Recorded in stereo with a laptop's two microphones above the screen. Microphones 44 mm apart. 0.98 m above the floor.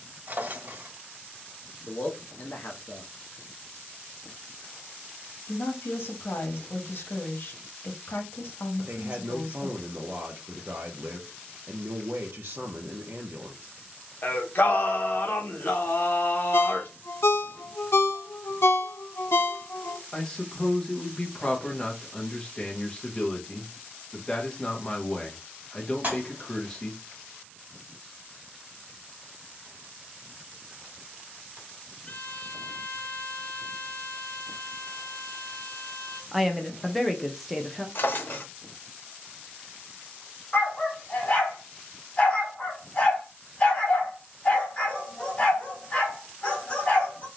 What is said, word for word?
The Wolf and the House Dog. Do not feel surprised or discouraged if practice on the They had no phone in the lodge where the guide lived, and no way to summon an ambulance. Oh God, I'm Lord! I suppose it would be proper not to understand your civility, but that is not my way. I don't make a courtesy. I am in a very good state of health.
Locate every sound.
0.3 s a drawer: 45° right (ahead or behind), 1.9 m
1.9 s a man speaking: 45° left (ahead or behind), 1.0 m
5.5 s a woman speaking: 60° left (ahead or behind), 1.3 m
8.8 s a man speaking: 50° right (ahead or behind), 0.8 m
14.2 s singing: 45° left (ahead or behind), 1.3 m
16.5 s a ringtone: 70° left (ahead or behind), 0.5 m
20.1 s a man speaking: 15° left (ahead or behind), 1.1 m
26.0 s a pop: 40° right (ahead or behind), 1.7 m
32.1 s a violin: 25° left (ahead or behind), 2.5 m
36.3 s a woman speaking: centre (ahead or behind), 0.6 m
38.0 s a drawer: 55° left (ahead or behind), 1.0 m
40.5 s a dog barking: 30° left (ahead or behind), 1.1 m